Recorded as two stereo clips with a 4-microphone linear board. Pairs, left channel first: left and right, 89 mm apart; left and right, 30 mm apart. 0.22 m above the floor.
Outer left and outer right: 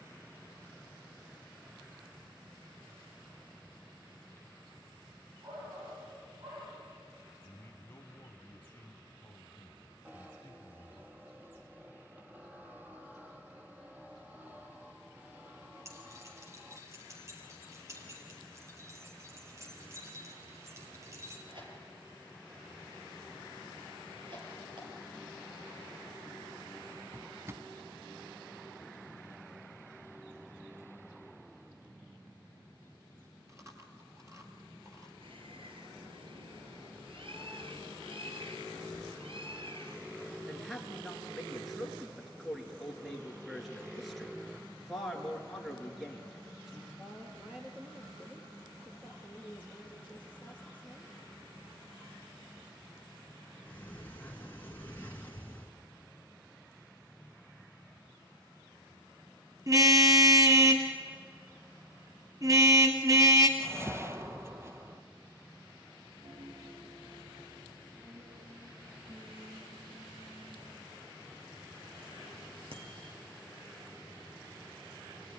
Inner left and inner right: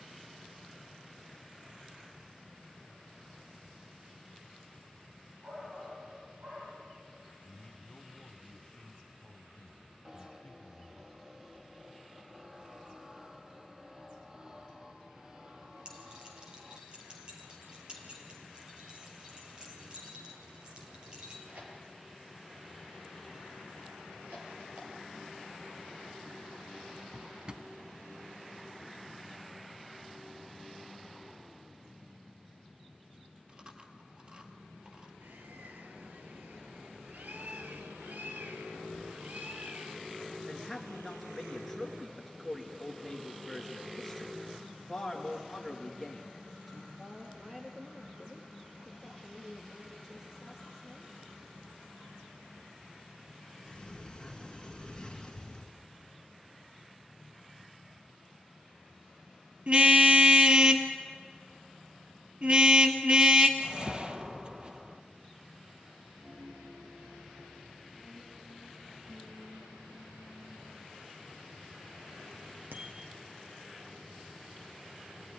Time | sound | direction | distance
5.4 | a shout | 50° right (ahead or behind) | 7.5 m
7.4 | a man speaking | 25° left (ahead or behind) | 2.0 m
10.1 | a zipper | 20° right (ahead or behind) | 1.4 m
15.8 | keys jangling | 30° right (ahead or behind) | 4 m
21.5 | tearing paper | 60° right (ahead or behind) | 5 m
27.1 | a drawer | 30° right (ahead or behind) | 0.5 m
33.5 | chewing | 35° right (ahead or behind) | 1.9 m
35.2 | a bird | 75° right (ahead or behind) | 1.7 m
40.5 | a man speaking | centre (ahead or behind) | 3.5 m
46.9 | a woman speaking | 15° right (ahead or behind) | 5 m
53.7 | a sliding door | 20° left (ahead or behind) | 2.5 m
59.7 | a car horn | 40° right (ahead or behind) | 2 m
63.6 | a whoosh | 30° right (ahead or behind) | 1.1 m
66.2 | a piano | 70° right (ahead or behind) | 2 m
72.7 | a bicycle bell | 75° right (ahead or behind) | 3 m